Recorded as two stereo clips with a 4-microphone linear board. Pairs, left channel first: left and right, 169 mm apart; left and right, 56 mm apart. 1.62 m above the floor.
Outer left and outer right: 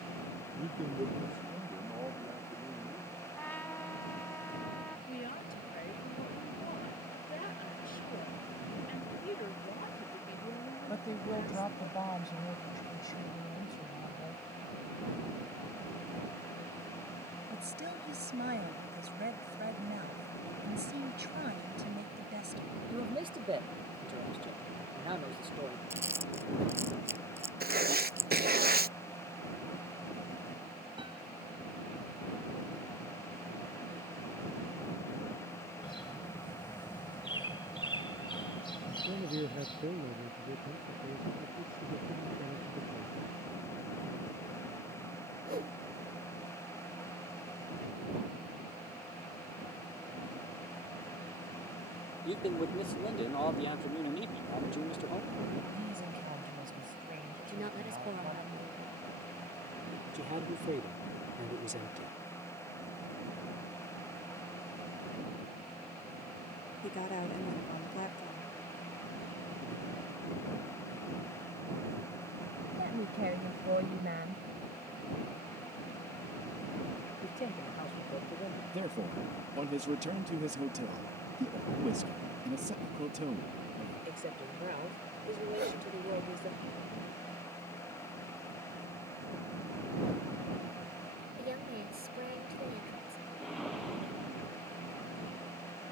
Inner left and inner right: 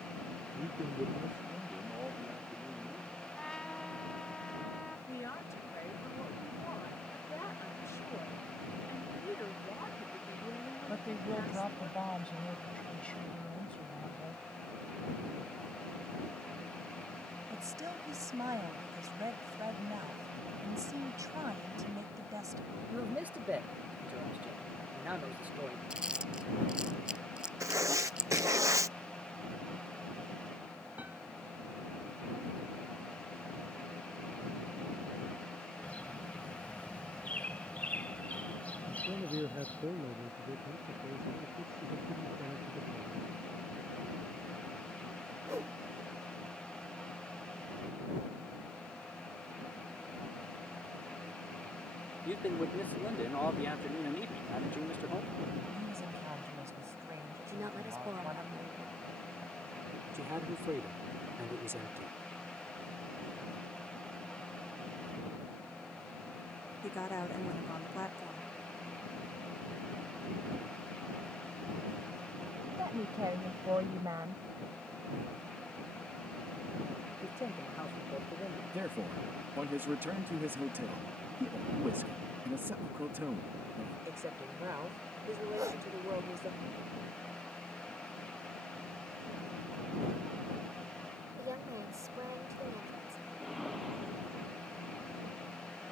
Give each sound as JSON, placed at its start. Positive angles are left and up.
{"t": 0.6, "sound": "a man speaking", "side_deg": -45}
{"t": 3.4, "sound": "a trumpet", "side_deg": 10}
{"t": 5.1, "sound": "a woman speaking", "side_deg": 55}
{"t": 10.9, "sound": "a woman speaking", "side_deg": 20}
{"t": 17.5, "sound": "a woman speaking", "side_deg": -75}
{"t": 22.9, "sound": "a man speaking", "side_deg": -30}
{"t": 25.9, "sound": "chewing", "side_deg": -15}
{"t": 27.6, "sound": "writing", "side_deg": -65}
{"t": 31.0, "sound": "a piano", "side_deg": -30}
{"t": 35.8, "sound": "a bird", "side_deg": 30}
{"t": 38.9, "sound": "a man speaking", "side_deg": -55}
{"t": 45.4, "sound": "a whoosh", "side_deg": -60}
{"t": 52.2, "sound": "a man speaking", "side_deg": 35}
{"t": 55.7, "sound": "a woman speaking", "side_deg": -55}
{"t": 57.4, "sound": "a woman speaking", "side_deg": -55}
{"t": 60.1, "sound": "a man speaking", "side_deg": -50}
{"t": 66.8, "sound": "a woman speaking", "side_deg": 50}
{"t": 72.7, "sound": "a woman speaking", "side_deg": -80}
{"t": 77.2, "sound": "a man speaking", "side_deg": 45}
{"t": 78.7, "sound": "a man speaking", "side_deg": -40}
{"t": 84.0, "sound": "a woman speaking", "side_deg": -55}
{"t": 85.5, "sound": "a whoosh", "side_deg": -85}
{"t": 91.4, "sound": "a woman speaking", "side_deg": -65}
{"t": 93.4, "sound": "a whoosh", "side_deg": 0}